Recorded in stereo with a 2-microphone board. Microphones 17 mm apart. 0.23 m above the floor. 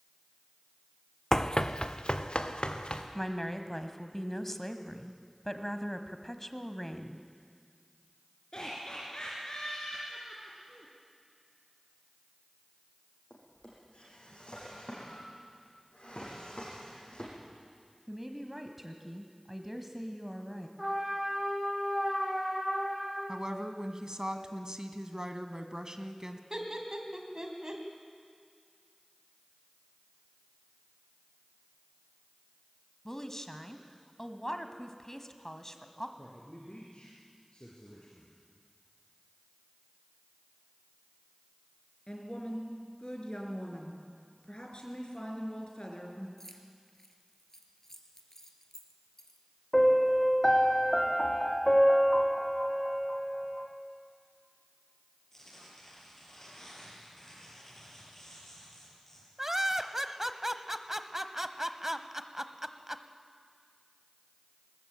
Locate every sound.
1.3 s running footsteps: 30° left (ahead or behind), 0.6 m; by 3.0 s 75° left (ahead or behind), 3 m
3.1 s a woman speaking: 20° left (ahead or behind), 1.4 m
8.5 s laughter: 45° left (ahead or behind), 3.5 m
13.3 s a drawer: 85° left, 6.5 m
18.1 s a woman speaking: 10° right (ahead or behind), 1.4 m
20.8 s a trumpet: 10° right (ahead or behind), 9 m
23.3 s a woman speaking: 40° right (ahead or behind), 1.6 m
26.5 s laughter: 35° right (ahead or behind), 2.0 m
33.0 s a woman speaking: 25° left (ahead or behind), 1.5 m
36.2 s a man speaking: 65° left (ahead or behind), 4 m
42.1 s a woman speaking: 55° left (ahead or behind), 4 m
46.4 s keys jangling: 20° left (ahead or behind), 2.5 m
49.7 s a piano: 20° left (ahead or behind), 2.5 m
55.3 s tearing paper: 25° left (ahead or behind), 6.5 m
59.4 s laughter: 20° right (ahead or behind), 1.0 m